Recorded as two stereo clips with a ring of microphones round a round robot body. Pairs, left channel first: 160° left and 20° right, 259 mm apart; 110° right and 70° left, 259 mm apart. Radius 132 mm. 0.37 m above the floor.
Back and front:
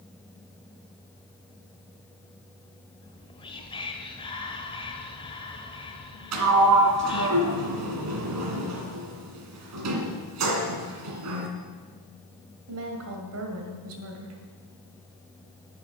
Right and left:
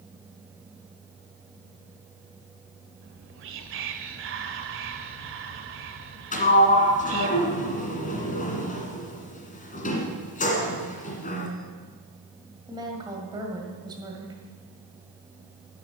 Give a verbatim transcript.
The man called Bernard was murdered.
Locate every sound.
3.0 s whispering: 90° left, 1.4 m
6.3 s a sliding door: 50° right, 1.8 m
12.7 s a woman speaking: 5° right, 1.9 m